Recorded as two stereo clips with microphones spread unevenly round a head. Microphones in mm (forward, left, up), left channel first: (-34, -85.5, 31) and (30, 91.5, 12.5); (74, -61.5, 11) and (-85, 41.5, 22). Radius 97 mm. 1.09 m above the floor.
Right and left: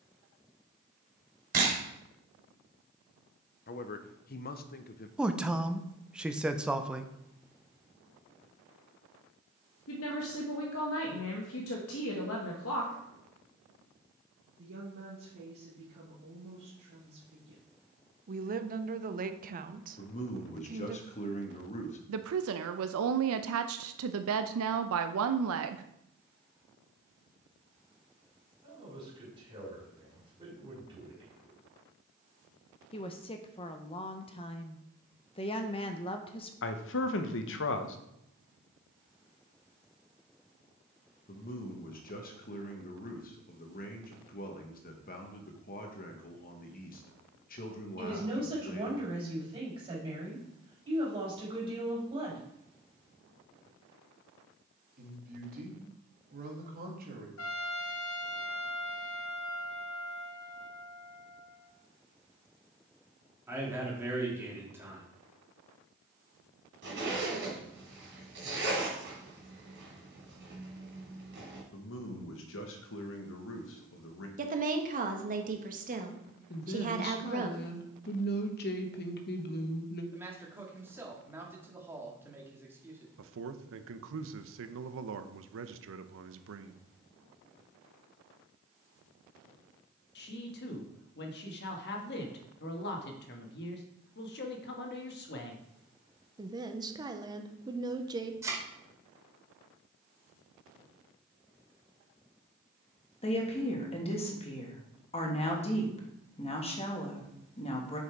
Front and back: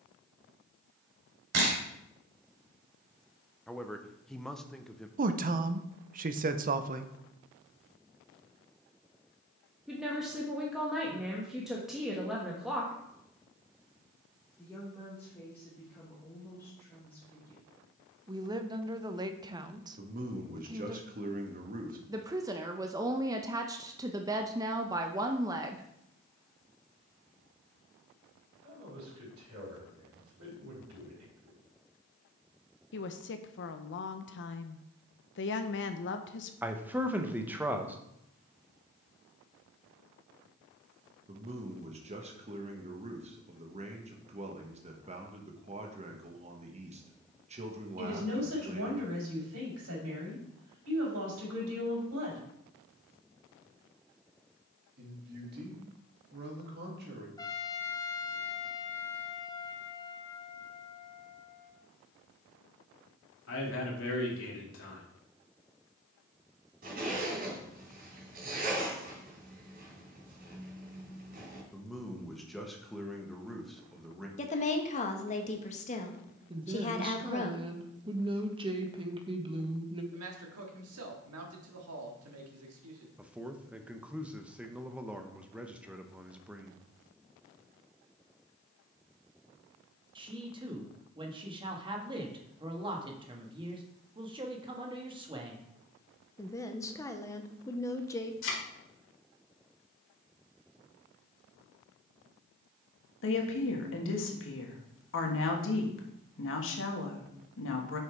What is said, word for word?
However, he must think of him. Poor Tom, she said softly. You'd never sleep a wink all night, ma'am, if you took tea at eleven o'clock. The young man's face had become almost transfigured. We lived under the late count. The moon was just the... clearing the roofs. The prisoner was only attached to the bed now by one leg. Alice could tell her things, but it wouldn't do any good. He was sick for a long time. The young man loved his... I fervently trust. The moon was just clearing the roofs of the range of dwellings that bounded the quadrangle on the east. Children laughed. It is no such wonder as you think, said Mary. You have lost a good deal of blood. In beauty, or on the contrary? I have had a variegated time. The moon was just clearing the roofs of the ring. Yet the main cause lay deeper still. She had outgrown. But no jade pink me blue. The master cook himself mounted to the hall to make his excuses. A fourth and conclusive signal of alarm was registered upon his brain. She too, when she shall have lived her allotted term of years, will surely come under your sway. And then Skyland would know Jade. They appear and disappear, are now deep, now shallow, now brook.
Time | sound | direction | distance
1.5 | a camera shutter | 115° left | 3.5 m
3.7 | a man speaking | 115° right | 0.7 m
5.2 | a man speaking | 145° left | 0.7 m
9.9 | a woman speaking | 125° right | 1.3 m
14.6 | a woman speaking | 45° left | 1.7 m
18.3 | a woman speaking | 80° left | 0.7 m
20.0 | a man speaking | 165° right | 1.3 m
22.1 | a woman speaking | 75° left | 0.5 m
28.6 | a man speaking | 130° left | 4.5 m
32.9 | a woman speaking | 45° right | 0.6 m
36.6 | a man speaking | 130° right | 0.9 m
41.3 | a man speaking | 155° right | 1.2 m
48.0 | a woman speaking | 130° left | 4.5 m
55.0 | a man speaking | 110° left | 2 m
57.4 | a trumpet | 100° right | 1.0 m
63.5 | a man speaking | 10° right | 1.9 m
66.8 | a zipper | 105° left | 3 m
71.7 | a man speaking | 120° right | 1.3 m
74.4 | a woman speaking | 20° left | 1.2 m
76.5 | a woman speaking | 150° right | 1.2 m
80.1 | a man speaking | 150° left | 1.9 m
83.2 | a man speaking | 65° left | 0.7 m
90.2 | a man speaking | 145° right | 1.4 m
96.4 | a woman speaking | 25° left | 0.8 m
98.4 | a thud | 10° right | 1.6 m
103.2 | a woman speaking | 50° right | 1.5 m